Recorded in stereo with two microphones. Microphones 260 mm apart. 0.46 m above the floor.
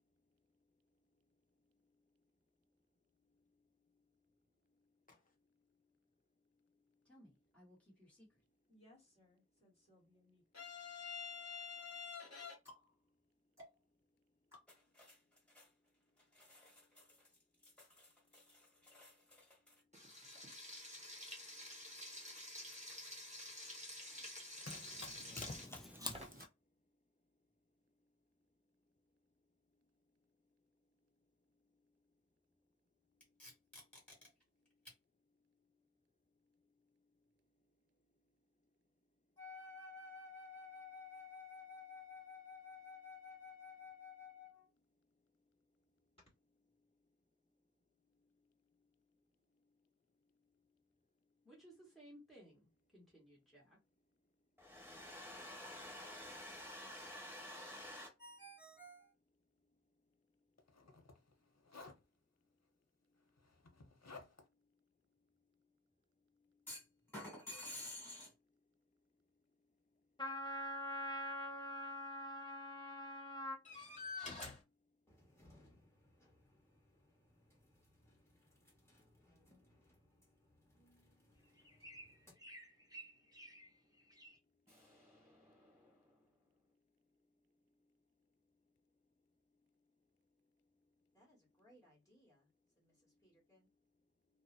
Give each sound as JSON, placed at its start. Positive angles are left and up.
{"t": 5.1, "sound": "a crack", "side_deg": 35, "distance_m": 0.6}
{"t": 7.0, "sound": "a woman speaking", "side_deg": 5, "distance_m": 1.1}
{"t": 8.7, "sound": "a woman speaking", "side_deg": 20, "distance_m": 1.4}
{"t": 10.5, "sound": "a violin", "side_deg": 80, "distance_m": 0.9}
{"t": 12.7, "sound": "ticking", "side_deg": -10, "distance_m": 1.8}
{"t": 14.7, "sound": "cutlery clinking", "side_deg": 5, "distance_m": 1.1}
{"t": 19.9, "sound": "frying", "side_deg": -25, "distance_m": 1.0}
{"t": 24.7, "sound": "running footsteps", "side_deg": 60, "distance_m": 0.9}
{"t": 33.2, "sound": "tape being pulled", "side_deg": 5, "distance_m": 1.5}
{"t": 39.4, "sound": "a flute", "side_deg": 10, "distance_m": 1.1}
{"t": 46.2, "sound": "snoring", "side_deg": 20, "distance_m": 1.6}
{"t": 51.5, "sound": "a woman speaking", "side_deg": 0, "distance_m": 0.8}
{"t": 54.6, "sound": "a hair dryer", "side_deg": -10, "distance_m": 0.7}
{"t": 58.2, "sound": "a ringtone", "side_deg": -15, "distance_m": 1.5}
{"t": 60.6, "sound": "a zipper", "side_deg": 85, "distance_m": 0.6}
{"t": 66.7, "sound": "a clunk", "side_deg": 10, "distance_m": 1.7}
{"t": 70.2, "sound": "a trumpet", "side_deg": 20, "distance_m": 0.6}
{"t": 73.7, "sound": "a door slam", "side_deg": 30, "distance_m": 1.0}
{"t": 75.1, "sound": "a cupboard door", "side_deg": 10, "distance_m": 1.0}
{"t": 81.3, "sound": "a bird", "side_deg": -15, "distance_m": 0.5}
{"t": 84.7, "sound": "an explosion", "side_deg": -10, "distance_m": 1.4}
{"t": 91.1, "sound": "a woman speaking", "side_deg": 15, "distance_m": 1.3}